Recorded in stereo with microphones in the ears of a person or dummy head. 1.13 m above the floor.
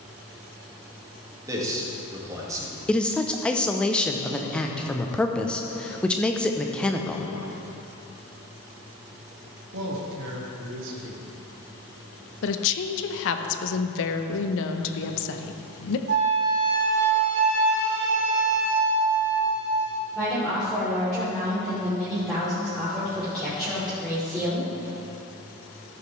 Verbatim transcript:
This, replied Simon, it is such isolation of an act from a purpose, which makes it mechanical. Well, apparently it is good. But a change of habits was invariably known to be upsetting. Writing off for a larger amount than the many thousands offered for the capture of the Great Seal?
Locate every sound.
1.5 s a man speaking: 15° right (ahead or behind), 1.8 m
2.9 s a man speaking: 5° left (ahead or behind), 0.6 m
9.7 s a man speaking: 70° right (ahead or behind), 1.9 m
12.4 s a woman speaking: 70° left (ahead or behind), 0.8 m
16.1 s a flute: 65° right (ahead or behind), 3 m
20.1 s a woman speaking: 10° left (ahead or behind), 3 m